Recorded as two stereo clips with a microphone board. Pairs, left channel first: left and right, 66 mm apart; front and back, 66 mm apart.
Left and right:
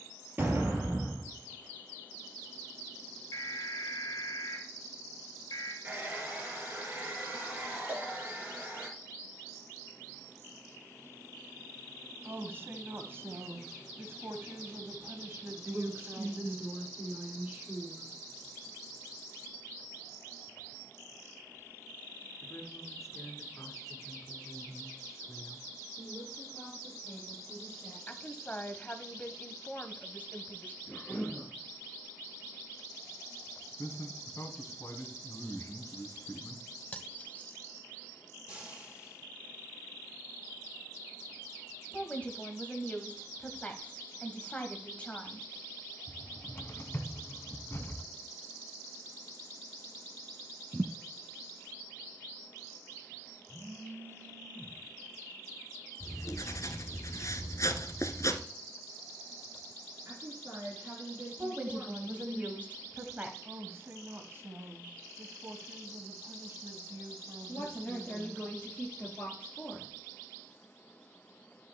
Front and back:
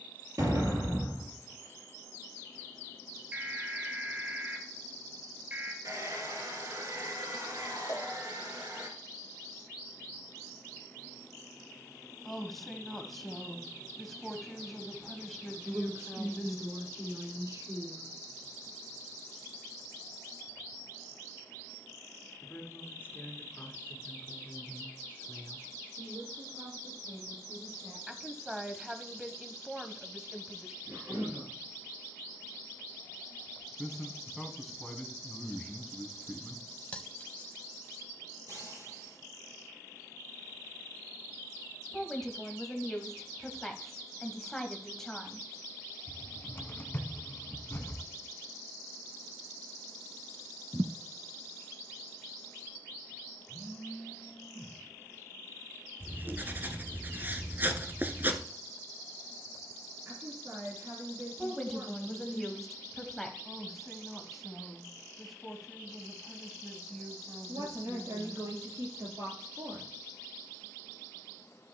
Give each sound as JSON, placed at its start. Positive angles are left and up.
{"t": 0.4, "sound": "an explosion", "azimuth_deg": -150, "distance_m": 2.5}
{"t": 3.3, "sound": "an alarm", "azimuth_deg": 115, "distance_m": 3.0}
{"t": 5.8, "sound": "a hair dryer", "azimuth_deg": -150, "distance_m": 2.5}
{"t": 7.9, "sound": "a cowbell", "azimuth_deg": -30, "distance_m": 1.4}
{"t": 12.2, "sound": "a woman speaking", "azimuth_deg": -85, "distance_m": 1.2}
{"t": 15.6, "sound": "a woman speaking", "azimuth_deg": -150, "distance_m": 3.5}
{"t": 22.4, "sound": "a woman speaking", "azimuth_deg": 60, "distance_m": 3.0}
{"t": 26.0, "sound": "a woman speaking", "azimuth_deg": 175, "distance_m": 4.0}
{"t": 28.1, "sound": "a woman speaking", "azimuth_deg": 110, "distance_m": 1.1}
{"t": 30.9, "sound": "a cough", "azimuth_deg": 155, "distance_m": 4.5}
{"t": 33.8, "sound": "a man speaking", "azimuth_deg": 85, "distance_m": 2.0}
{"t": 36.9, "sound": "cutlery clinking", "azimuth_deg": 45, "distance_m": 0.6}
{"t": 38.5, "sound": "frying", "azimuth_deg": -165, "distance_m": 5.5}
{"t": 41.9, "sound": "a woman speaking", "azimuth_deg": 70, "distance_m": 1.3}
{"t": 46.1, "sound": "a cupboard door", "azimuth_deg": 45, "distance_m": 1.3}
{"t": 50.7, "sound": "a thud", "azimuth_deg": -155, "distance_m": 0.5}
{"t": 53.5, "sound": "a phone buzzing", "azimuth_deg": 150, "distance_m": 4.0}
{"t": 56.0, "sound": "writing", "azimuth_deg": 120, "distance_m": 0.9}
{"t": 60.0, "sound": "a woman speaking", "azimuth_deg": -145, "distance_m": 2.5}
{"t": 61.4, "sound": "a woman speaking", "azimuth_deg": -80, "distance_m": 1.0}
{"t": 63.4, "sound": "a woman speaking", "azimuth_deg": -90, "distance_m": 1.7}
{"t": 67.5, "sound": "a woman speaking", "azimuth_deg": 160, "distance_m": 4.5}